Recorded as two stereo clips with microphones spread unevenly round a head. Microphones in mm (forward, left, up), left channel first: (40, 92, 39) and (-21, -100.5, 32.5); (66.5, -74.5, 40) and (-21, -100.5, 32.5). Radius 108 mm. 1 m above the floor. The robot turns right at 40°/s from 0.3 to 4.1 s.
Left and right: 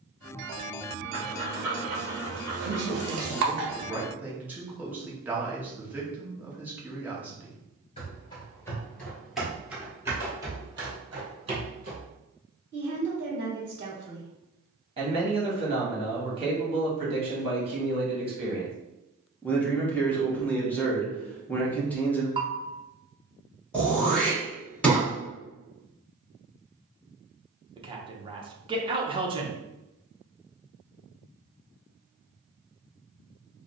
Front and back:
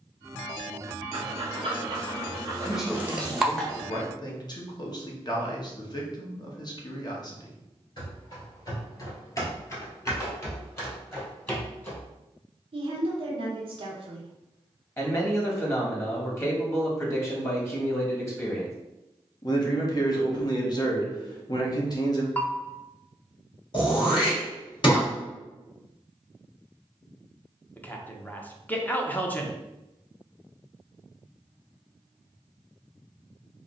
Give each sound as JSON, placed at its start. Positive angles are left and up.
{"t": 1.1, "sound": "breathing", "azimuth_deg": -170, "distance_m": 1.3}
{"t": 2.6, "sound": "a man speaking", "azimuth_deg": -85, "distance_m": 1.1}
{"t": 8.0, "sound": "running footsteps", "azimuth_deg": 25, "distance_m": 1.3}
{"t": 12.7, "sound": "a woman speaking", "azimuth_deg": -155, "distance_m": 1.0}
{"t": 15.0, "sound": "a man speaking", "azimuth_deg": -45, "distance_m": 1.8}
{"t": 19.4, "sound": "a man speaking", "azimuth_deg": -10, "distance_m": 1.1}
{"t": 22.4, "sound": "a bell", "azimuth_deg": -55, "distance_m": 0.6}
{"t": 23.7, "sound": "throat clearing", "azimuth_deg": -10, "distance_m": 2.0}
{"t": 27.8, "sound": "a man speaking", "azimuth_deg": -55, "distance_m": 0.8}